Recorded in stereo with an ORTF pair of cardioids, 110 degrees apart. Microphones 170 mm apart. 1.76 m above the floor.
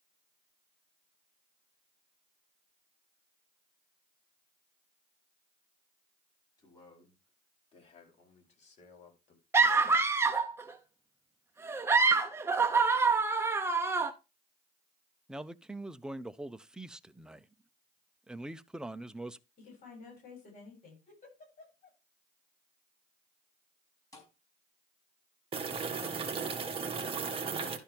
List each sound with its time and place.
6.6 s a man speaking: 25° left, 5.5 m; by 9.4 s 50° left, 3.5 m
9.5 s a scream: 15° right, 0.8 m
15.3 s a man speaking: 5° right, 0.6 m
19.6 s a woman speaking: 45° left, 6.5 m
21.1 s a giggle: 45° left, 8.5 m
24.1 s a thud: 20° left, 5 m
25.5 s boiling: 30° right, 1.9 m